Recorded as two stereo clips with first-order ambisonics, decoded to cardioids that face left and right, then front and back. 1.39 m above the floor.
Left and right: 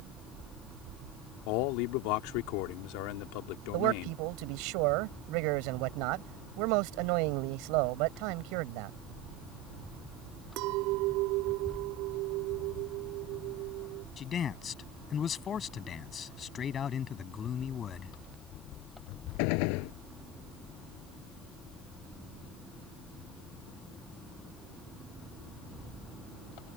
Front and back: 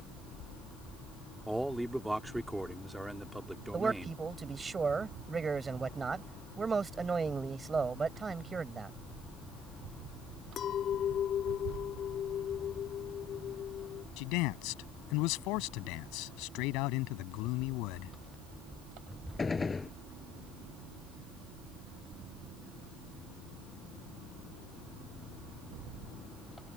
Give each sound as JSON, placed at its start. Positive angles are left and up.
{"t": 1.5, "sound": "a man speaking", "azimuth_deg": 95}
{"t": 3.7, "sound": "a man speaking", "azimuth_deg": -105}
{"t": 10.6, "sound": "a clink", "azimuth_deg": -60}
{"t": 14.2, "sound": "a man speaking", "azimuth_deg": 25}
{"t": 19.4, "sound": "a gunshot", "azimuth_deg": 75}